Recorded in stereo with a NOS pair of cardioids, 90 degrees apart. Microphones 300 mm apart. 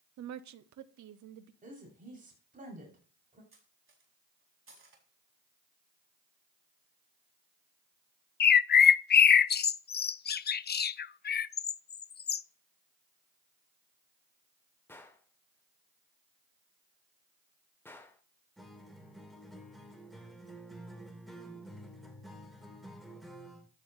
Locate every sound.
0.2 s a woman speaking: 60° right, 0.9 m; by 1.5 s 75° right, 1.9 m
1.6 s a woman speaking: 25° right, 7 m
3.5 s cutlery clinking: 45° right, 6.5 m
8.4 s a bird: 35° left, 0.6 m
14.9 s a gunshot: 5° left, 2.5 m
18.6 s a guitar: straight ahead, 4 m